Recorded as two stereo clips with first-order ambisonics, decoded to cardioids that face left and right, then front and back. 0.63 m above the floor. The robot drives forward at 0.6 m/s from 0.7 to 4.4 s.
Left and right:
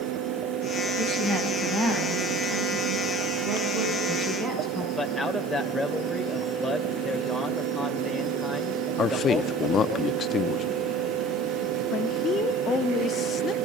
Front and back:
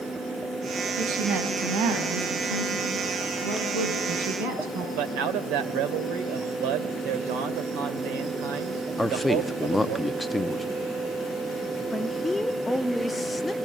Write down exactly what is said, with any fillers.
But out of that revelry of blood there dawned upon mankind. Our faith will not be extinguished. When he only snipped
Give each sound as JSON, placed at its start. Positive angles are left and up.
{"t": 1.0, "sound": "a woman speaking", "azimuth_deg": -155, "distance_m": 3.5}
{"t": 5.0, "sound": "a man speaking", "azimuth_deg": 175, "distance_m": 1.9}
{"t": 9.0, "sound": "a man speaking", "azimuth_deg": 80, "distance_m": 0.5}
{"t": 11.9, "sound": "a woman speaking", "azimuth_deg": 75, "distance_m": 0.6}